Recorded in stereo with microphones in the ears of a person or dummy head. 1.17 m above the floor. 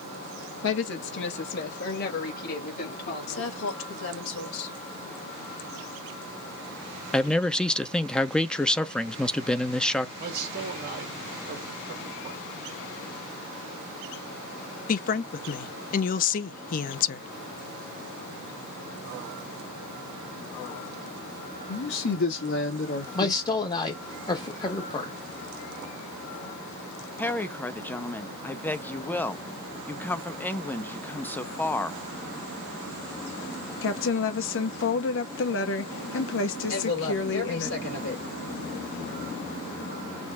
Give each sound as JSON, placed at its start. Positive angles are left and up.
{"t": 0.6, "sound": "a woman speaking", "side_deg": 70, "distance_m": 1.3}
{"t": 3.3, "sound": "a woman speaking", "side_deg": 80, "distance_m": 2.0}
{"t": 7.1, "sound": "a man speaking", "side_deg": 5, "distance_m": 0.5}
{"t": 10.2, "sound": "a man speaking", "side_deg": -45, "distance_m": 1.6}
{"t": 14.9, "sound": "a woman speaking", "side_deg": 45, "distance_m": 0.7}
{"t": 21.7, "sound": "a man speaking", "side_deg": 75, "distance_m": 1.9}
{"t": 23.1, "sound": "a man speaking", "side_deg": 25, "distance_m": 0.9}
{"t": 27.2, "sound": "a woman speaking", "side_deg": 10, "distance_m": 0.6}
{"t": 33.8, "sound": "a woman speaking", "side_deg": 65, "distance_m": 0.8}
{"t": 36.7, "sound": "a woman speaking", "side_deg": 65, "distance_m": 4.0}